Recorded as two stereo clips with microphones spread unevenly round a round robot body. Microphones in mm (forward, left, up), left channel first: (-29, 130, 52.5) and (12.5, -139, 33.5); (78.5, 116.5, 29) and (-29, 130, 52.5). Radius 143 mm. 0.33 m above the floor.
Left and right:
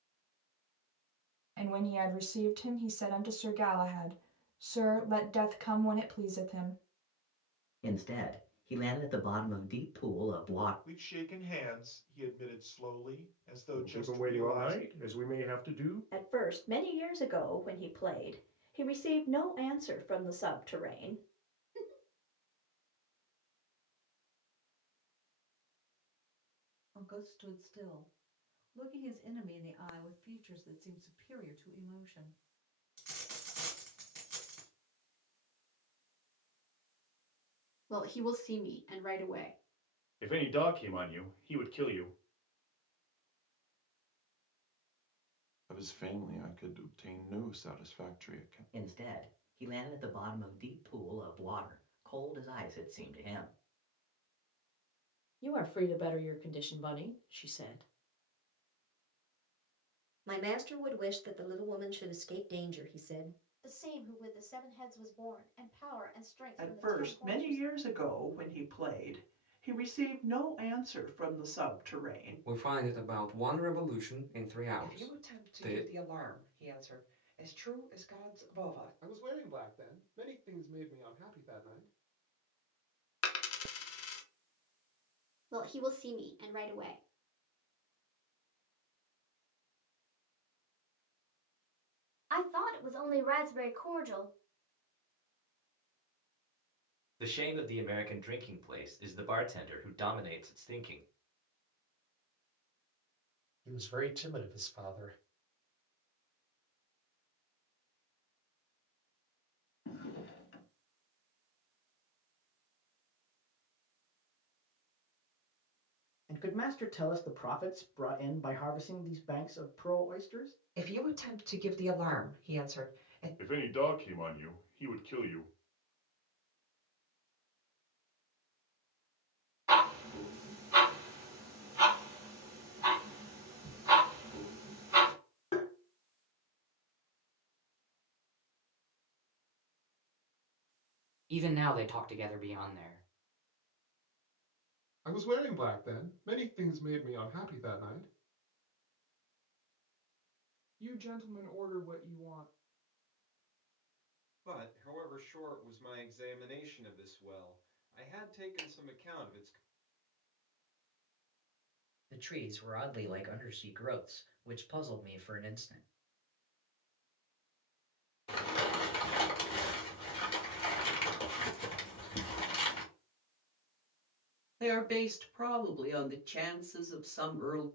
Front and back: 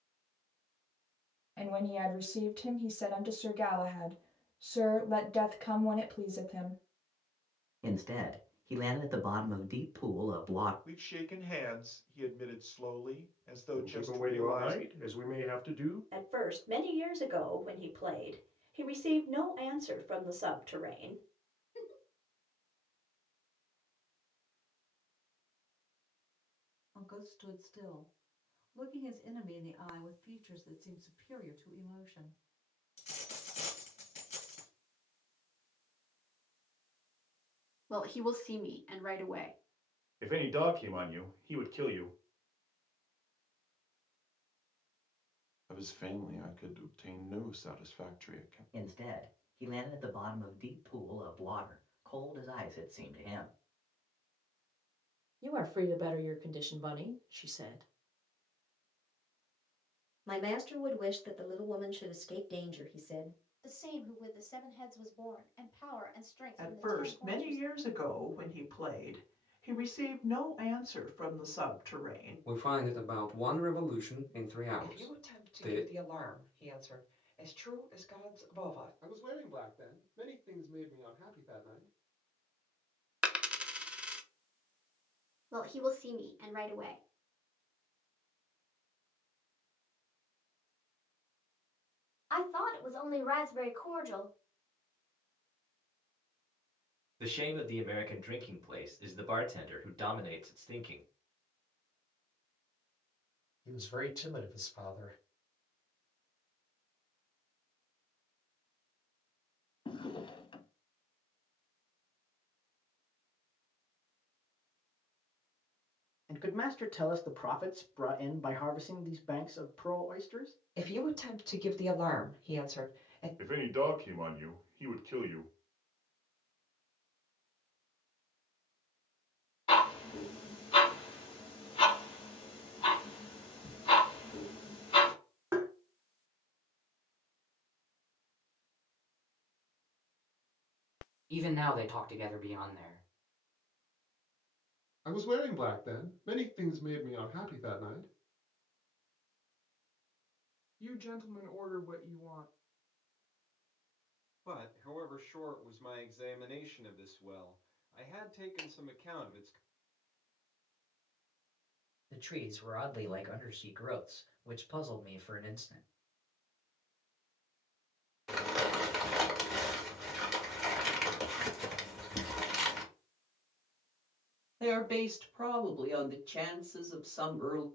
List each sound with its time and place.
1.6 s a woman speaking: 80° right, 1.6 m
7.8 s a man speaking: 105° left, 1.3 m
10.8 s a man speaking: 50° left, 1.4 m
13.7 s a man speaking: 30° right, 0.9 m
16.1 s a woman speaking: 170° left, 1.0 m
21.8 s a giggle: 15° right, 0.6 m
26.9 s a woman speaking: 35° right, 1.6 m
33.0 s a dropped coin: 20° right, 1.5 m
37.9 s a woman speaking: 25° left, 1.0 m
40.2 s a man speaking: 140° left, 0.9 m
45.7 s a man speaking: 5° right, 0.8 m
48.7 s a man speaking: 100° right, 1.5 m
55.4 s a woman speaking: 150° left, 0.9 m
60.3 s a woman speaking: 80° right, 1.0 m
63.6 s a woman speaking: 10° left, 1.7 m
66.6 s a woman speaking: 35° right, 1.9 m
72.5 s a man speaking: 55° right, 1.7 m
74.8 s a woman speaking: 70° right, 1.8 m
79.0 s a man speaking: 115° right, 1.1 m
83.2 s a dropped coin: 85° left, 0.6 m
85.5 s a woman speaking: 110° right, 1.0 m
92.3 s a woman speaking: 40° right, 1.7 m
97.2 s a man speaking: 140° right, 1.4 m
103.7 s a man speaking: 15° right, 1.9 m
109.8 s a drawer: 40° left, 0.6 m
116.3 s a man speaking: 25° left, 1.0 m
120.8 s a woman speaking: 10° right, 2.0 m
123.4 s a man speaking: 140° left, 1.0 m
129.7 s ticking: 5° right, 1.2 m
135.5 s tapping: 110° left, 0.8 m
141.3 s a man speaking: 115° right, 1.1 m
145.1 s a man speaking: 5° right, 1.8 m
150.8 s a woman speaking: 35° right, 1.1 m
154.4 s a man speaking: 50° right, 1.8 m
158.6 s a finger snap: 55° right, 0.7 m
162.1 s a man speaking: 45° right, 1.6 m
168.3 s crumpling: 55° left, 1.4 m
174.6 s a woman speaking: 95° right, 1.6 m